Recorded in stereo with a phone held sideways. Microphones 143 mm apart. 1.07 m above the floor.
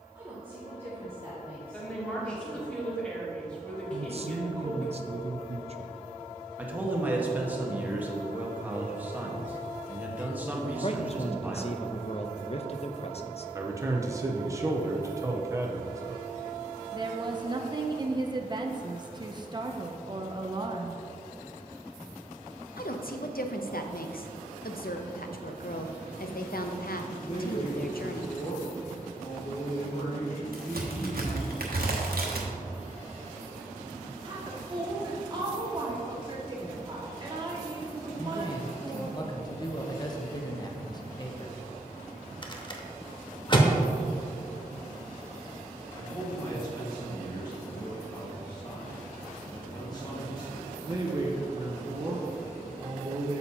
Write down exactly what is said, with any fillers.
I don't see what difference that makes. Then they marched to the field of Ares, where the king is. I told him I had spent some years at the Royal College of Science, and had done some research into biology. Perceive in the world the rift of their presence. I returned to Sydney's shoulder to tell Cadmus. There was nothing in his advances to startle or alarm. I don't see what difference that makes, observed the Patchwork Girl, as they found the path to continue their journey. Anyway,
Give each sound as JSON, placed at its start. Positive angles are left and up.
{"t": 0.1, "sound": "a woman speaking", "side_deg": -15, "distance_m": 2.0}
{"t": 1.7, "sound": "a woman speaking", "side_deg": 5, "distance_m": 2.5}
{"t": 3.9, "sound": "a man speaking", "side_deg": -45, "distance_m": 0.6}
{"t": 6.6, "sound": "a man speaking", "side_deg": -10, "distance_m": 1.2}
{"t": 10.6, "sound": "a man speaking", "side_deg": 45, "distance_m": 0.6}
{"t": 13.6, "sound": "a man speaking", "side_deg": -20, "distance_m": 0.7}
{"t": 16.9, "sound": "a woman speaking", "side_deg": -30, "distance_m": 0.5}
{"t": 22.8, "sound": "a woman speaking", "side_deg": 75, "distance_m": 0.6}
{"t": 27.2, "sound": "a man speaking", "side_deg": 50, "distance_m": 1.2}
{"t": 30.5, "sound": "a crack", "side_deg": -85, "distance_m": 1.1}
{"t": 34.2, "sound": "a woman speaking", "side_deg": -30, "distance_m": 1.7}
{"t": 38.2, "sound": "a man speaking", "side_deg": 30, "distance_m": 0.7}
{"t": 42.4, "sound": "a rattle", "side_deg": 30, "distance_m": 0.8}
{"t": 46.0, "sound": "a man speaking", "side_deg": 25, "distance_m": 1.5}
{"t": 50.8, "sound": "a man speaking", "side_deg": -25, "distance_m": 0.8}